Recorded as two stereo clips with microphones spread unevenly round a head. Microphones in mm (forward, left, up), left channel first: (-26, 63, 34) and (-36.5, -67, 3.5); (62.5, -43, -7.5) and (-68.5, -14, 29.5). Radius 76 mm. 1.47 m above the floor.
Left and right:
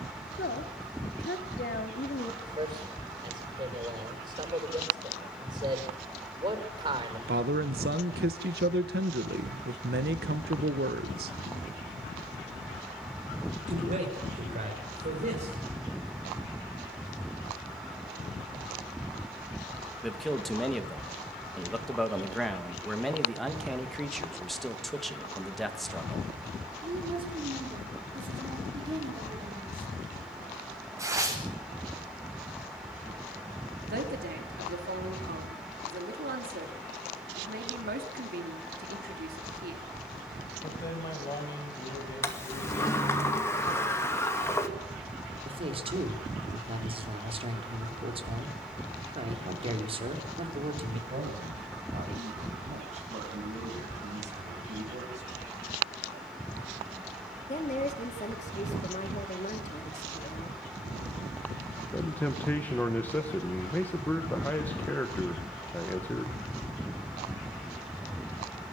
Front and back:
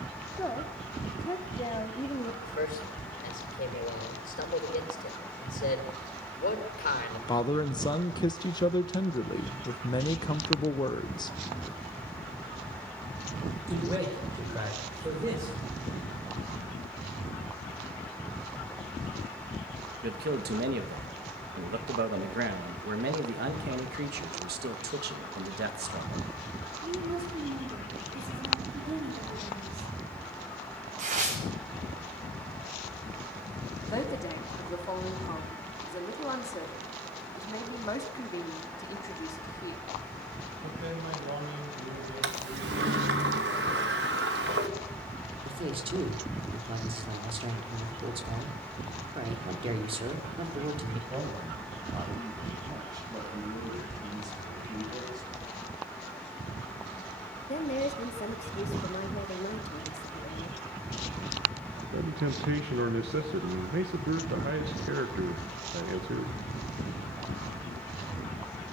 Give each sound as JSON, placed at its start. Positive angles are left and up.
{"t": 0.4, "sound": "a woman speaking", "azimuth_deg": 70, "distance_m": 3.5}
{"t": 2.4, "sound": "a man speaking", "azimuth_deg": -35, "distance_m": 6.0}
{"t": 7.3, "sound": "a man speaking", "azimuth_deg": -75, "distance_m": 1.0}
{"t": 13.7, "sound": "a man speaking", "azimuth_deg": -125, "distance_m": 6.0}
{"t": 20.0, "sound": "a man speaking", "azimuth_deg": 175, "distance_m": 2.5}
{"t": 26.8, "sound": "a woman speaking", "azimuth_deg": -145, "distance_m": 4.5}
{"t": 31.0, "sound": "tearing paper", "azimuth_deg": -165, "distance_m": 8.5}
{"t": 33.9, "sound": "a woman speaking", "azimuth_deg": -80, "distance_m": 3.5}
{"t": 40.6, "sound": "a man speaking", "azimuth_deg": 145, "distance_m": 7.5}
{"t": 42.2, "sound": "a sliding door", "azimuth_deg": 155, "distance_m": 2.5}
{"t": 45.5, "sound": "a man speaking", "azimuth_deg": -145, "distance_m": 4.0}
{"t": 51.1, "sound": "a man speaking", "azimuth_deg": -130, "distance_m": 8.0}
{"t": 57.5, "sound": "a woman speaking", "azimuth_deg": 40, "distance_m": 2.5}
{"t": 61.9, "sound": "a man speaking", "azimuth_deg": 165, "distance_m": 1.7}